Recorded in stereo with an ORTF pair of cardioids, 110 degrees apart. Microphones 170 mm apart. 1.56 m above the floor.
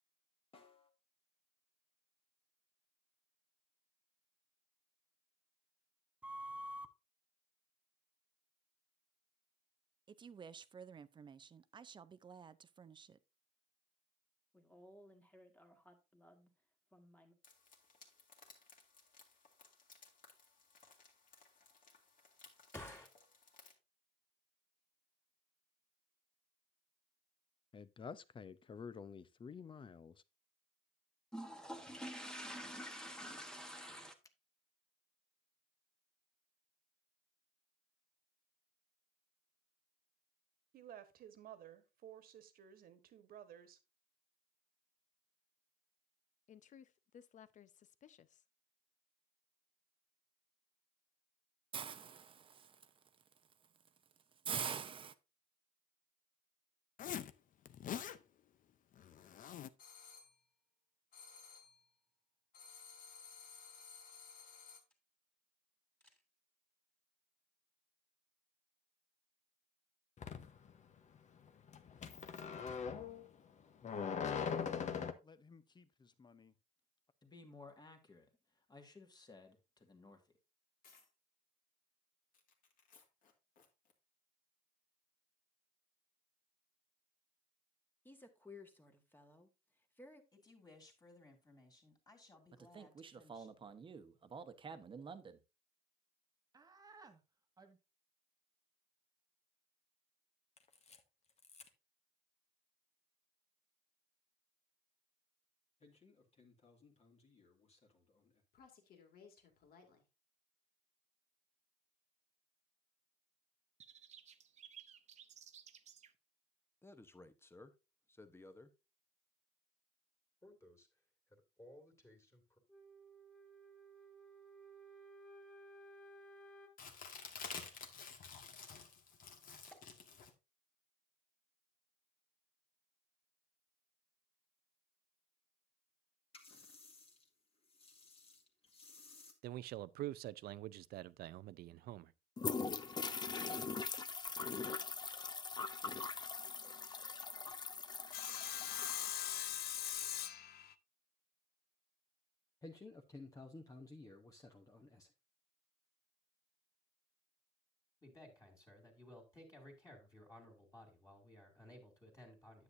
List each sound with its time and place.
0.5 s a snare drum: 35° left, 1.7 m
6.2 s a flute: 10° right, 0.7 m
10.1 s a woman speaking: 30° right, 0.6 m
14.5 s a woman speaking: 10° left, 1.9 m
17.4 s frying: 55° left, 2.5 m
22.7 s a gunshot: 15° left, 2.5 m
27.7 s a man speaking: 30° left, 0.6 m
31.3 s a toilet flushing: 5° left, 1.2 m
34.2 s a finger snap: 20° left, 0.8 m
40.7 s a woman speaking: 60° right, 1.5 m
46.5 s a woman speaking: 50° left, 0.7 m
51.7 s a hiss: 30° right, 0.6 m
57.0 s a zipper: 50° left, 0.6 m
59.8 s a doorbell: 60° left, 2.5 m
64.9 s a camera shutter: 5° left, 3 m
70.2 s a door slam: 45° left, 1.1 m
75.2 s a man speaking: 25° left, 0.8 m
77.2 s a man speaking: 25° left, 2.0 m
80.8 s a dropped coin: 65° left, 2.5 m
82.3 s tearing paper: 55° left, 2 m
88.0 s a woman speaking: 10° left, 1.6 m
90.3 s a woman speaking: 20° left, 2.5 m
92.5 s a man speaking: 30° right, 1.1 m
96.5 s a woman speaking: 20° right, 1.8 m
100.6 s a camera shutter: 40° left, 1.4 m
105.8 s a man speaking: 40° left, 2 m
108.5 s a woman speaking: 65° left, 2.5 m
113.8 s a bird: 40° right, 0.8 m
116.8 s a man speaking: 15° left, 1.0 m
120.4 s a man speaking: 15° left, 2.5 m
122.7 s a flute: 5° left, 2.5 m
126.8 s a crack: 55° left, 1.8 m
129.7 s a pop: 10° left, 2.5 m
136.3 s a running tap: 35° left, 2 m
139.4 s a man speaking: 65° right, 0.5 m
142.4 s a toilet flushing: 25° left, 0.6 m
148.1 s sawing: 65° left, 0.6 m
152.6 s a man speaking: 20° left, 1.0 m
158.0 s a man speaking: 20° left, 3 m